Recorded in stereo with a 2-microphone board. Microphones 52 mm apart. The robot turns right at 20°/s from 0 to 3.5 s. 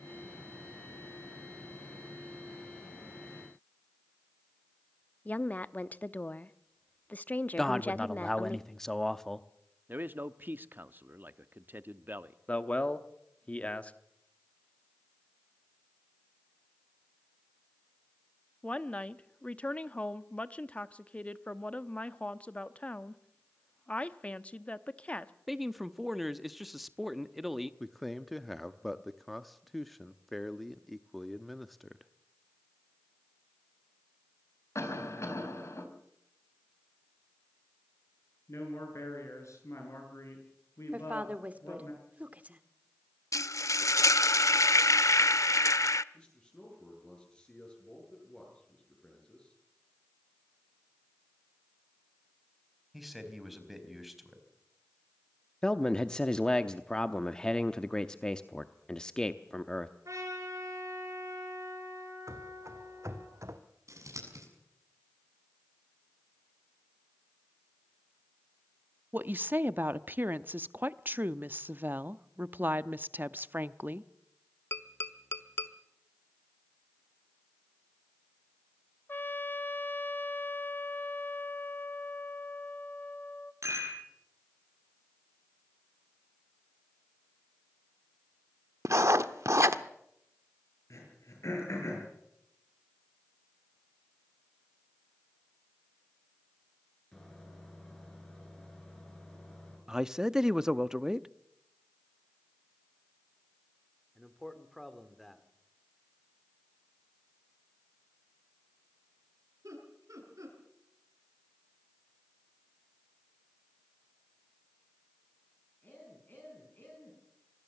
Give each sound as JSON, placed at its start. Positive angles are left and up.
{"t": 5.2, "sound": "a woman speaking", "side_deg": 35, "distance_m": 0.7}
{"t": 7.6, "sound": "a man speaking", "side_deg": 10, "distance_m": 0.8}
{"t": 9.9, "sound": "a man speaking", "side_deg": -35, "distance_m": 0.8}
{"t": 12.5, "sound": "a man speaking", "side_deg": 25, "distance_m": 1.1}
{"t": 18.6, "sound": "a woman speaking", "side_deg": 25, "distance_m": 0.8}
{"t": 25.5, "sound": "a man speaking", "side_deg": 0, "distance_m": 0.8}
{"t": 27.8, "sound": "a man speaking", "side_deg": 0, "distance_m": 0.7}
{"t": 34.8, "sound": "a cough", "side_deg": 65, "distance_m": 4.0}
{"t": 38.5, "sound": "a man speaking", "side_deg": 70, "distance_m": 8.0}
{"t": 40.9, "sound": "a woman speaking", "side_deg": -30, "distance_m": 1.6}
{"t": 43.3, "sound": "frying", "side_deg": 85, "distance_m": 0.6}
{"t": 46.1, "sound": "a man speaking", "side_deg": 20, "distance_m": 9.5}
{"t": 52.9, "sound": "a man speaking", "side_deg": -5, "distance_m": 4.0}
{"t": 55.6, "sound": "a man speaking", "side_deg": 15, "distance_m": 0.8}
{"t": 60.0, "sound": "a trumpet", "side_deg": -80, "distance_m": 8.0}
{"t": 62.3, "sound": "running footsteps", "side_deg": -75, "distance_m": 2.5}
{"t": 63.9, "sound": "scissors", "side_deg": -80, "distance_m": 7.0}
{"t": 69.1, "sound": "a woman speaking", "side_deg": -35, "distance_m": 0.6}
{"t": 74.7, "sound": "tapping", "side_deg": 50, "distance_m": 1.3}
{"t": 79.1, "sound": "a trumpet", "side_deg": 40, "distance_m": 0.9}
{"t": 83.6, "sound": "a rattle", "side_deg": -65, "distance_m": 9.0}
{"t": 88.8, "sound": "writing", "side_deg": -65, "distance_m": 1.1}
{"t": 90.9, "sound": "throat clearing", "side_deg": 70, "distance_m": 9.0}
{"t": 97.1, "sound": "a microwave", "side_deg": 15, "distance_m": 7.0}
{"t": 99.9, "sound": "a man speaking", "side_deg": -10, "distance_m": 0.6}
{"t": 104.2, "sound": "a man speaking", "side_deg": 5, "distance_m": 2.0}
{"t": 109.6, "sound": "laughter", "side_deg": -85, "distance_m": 7.5}
{"t": 115.8, "sound": "a man speaking", "side_deg": 35, "distance_m": 7.5}